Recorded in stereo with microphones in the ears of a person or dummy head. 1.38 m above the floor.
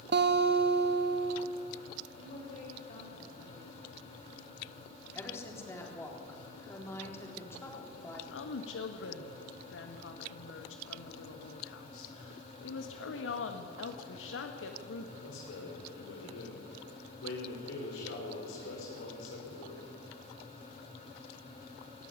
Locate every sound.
0.1 s a guitar: 55° right (ahead or behind), 1.1 m
2.2 s a woman speaking: 45° left (ahead or behind), 7 m
5.2 s a woman speaking: 15° left (ahead or behind), 3.5 m
8.3 s a woman speaking: 80° left, 1.5 m
15.2 s a man speaking: 75° left (ahead or behind), 5.5 m